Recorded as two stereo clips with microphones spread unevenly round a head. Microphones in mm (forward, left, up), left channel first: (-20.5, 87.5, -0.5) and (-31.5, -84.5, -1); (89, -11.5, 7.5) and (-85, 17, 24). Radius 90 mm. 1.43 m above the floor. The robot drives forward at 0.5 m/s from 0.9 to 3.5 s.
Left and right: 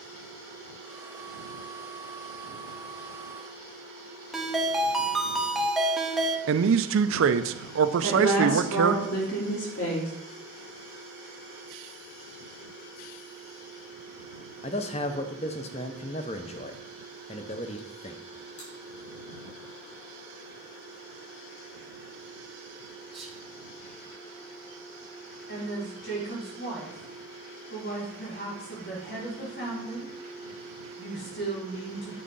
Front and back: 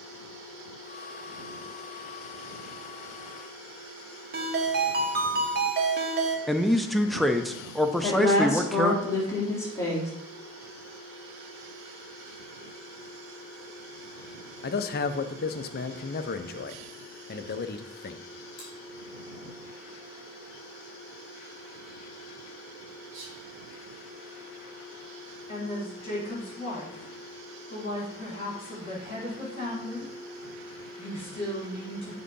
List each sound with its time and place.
4.3 s a ringtone: 175° left, 1.0 m
6.5 s a man speaking: 100° right, 0.6 m
8.0 s a woman speaking: 65° left, 2.5 m
14.6 s a man speaking: 25° left, 0.6 m
18.6 s chewing: 50° left, 4 m
23.1 s whispering: 175° left, 1.2 m
25.5 s a woman speaking: 50° left, 4.5 m